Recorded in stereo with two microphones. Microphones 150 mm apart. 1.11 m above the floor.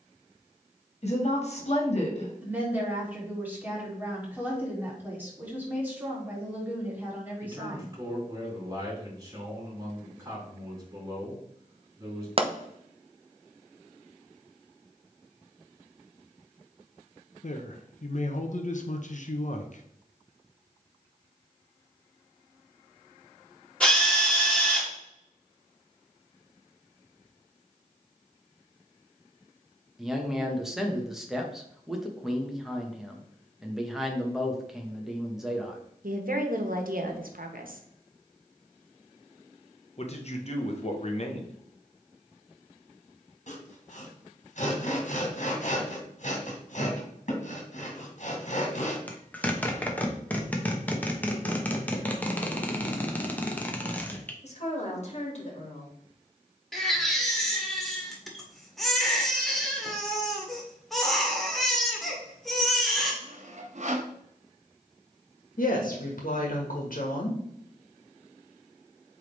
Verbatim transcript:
Is it not splendid? The men thereafter who were scattered round collected in that place, which was made strong by the lagoon it had on every He turned side. toward where the light had shone among the cottonwoods below. There was There, you may hold it as much as you like. The young man descended the steps with the queen behind him, and behind them both came the demon Zadok. He had very little idea of his progress. What did you do with what remained? Miss Carlyle turned to the Earl. Yes, replied Uncle John.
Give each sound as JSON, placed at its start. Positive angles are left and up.
{"t": 1.0, "sound": "a woman speaking", "side_deg": 50, "distance_m": 2.0}
{"t": 2.4, "sound": "a woman speaking", "side_deg": -10, "distance_m": 3.0}
{"t": 7.4, "sound": "a man speaking", "side_deg": -25, "distance_m": 4.0}
{"t": 12.4, "sound": "a pop", "side_deg": -40, "distance_m": 0.8}
{"t": 17.4, "sound": "a man speaking", "side_deg": 60, "distance_m": 0.8}
{"t": 23.8, "sound": "a drill", "side_deg": 5, "distance_m": 3.0}
{"t": 30.0, "sound": "a man speaking", "side_deg": 0, "distance_m": 1.3}
{"t": 36.0, "sound": "a woman speaking", "side_deg": -80, "distance_m": 1.2}
{"t": 40.0, "sound": "a man speaking", "side_deg": 50, "distance_m": 1.2}
{"t": 43.5, "sound": "sawing", "side_deg": 55, "distance_m": 2.0}
{"t": 49.1, "sound": "a zipper", "side_deg": 10, "distance_m": 1.0}
{"t": 54.4, "sound": "a woman speaking", "side_deg": 50, "distance_m": 2.5}
{"t": 56.7, "sound": "a baby crying", "side_deg": 0, "distance_m": 1.5}
{"t": 63.2, "sound": "sawing", "side_deg": -55, "distance_m": 0.9}
{"t": 65.6, "sound": "a woman speaking", "side_deg": 70, "distance_m": 1.6}